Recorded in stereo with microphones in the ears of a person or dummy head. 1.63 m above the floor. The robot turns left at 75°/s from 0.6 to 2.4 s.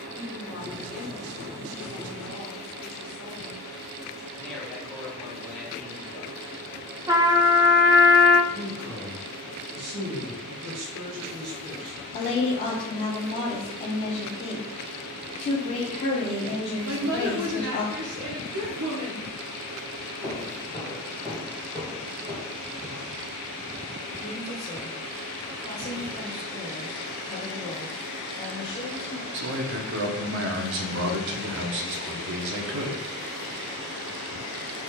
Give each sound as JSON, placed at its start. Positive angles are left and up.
{"t": 0.1, "sound": "a woman speaking", "azimuth_deg": 30, "distance_m": 1.2}
{"t": 4.3, "sound": "a man speaking", "side_deg": 5, "distance_m": 0.8}
{"t": 7.1, "sound": "a trumpet", "side_deg": -15, "distance_m": 0.6}
{"t": 8.5, "sound": "a man speaking", "side_deg": -80, "distance_m": 1.5}
{"t": 10.5, "sound": "a man speaking", "side_deg": -80, "distance_m": 1.4}
{"t": 12.1, "sound": "a woman speaking", "side_deg": 35, "distance_m": 0.6}
{"t": 16.8, "sound": "a woman speaking", "side_deg": -70, "distance_m": 0.8}
{"t": 20.2, "sound": "footsteps", "side_deg": 20, "distance_m": 1.7}
{"t": 24.2, "sound": "a woman speaking", "side_deg": 25, "distance_m": 0.9}
{"t": 29.3, "sound": "a man speaking", "side_deg": -55, "distance_m": 0.7}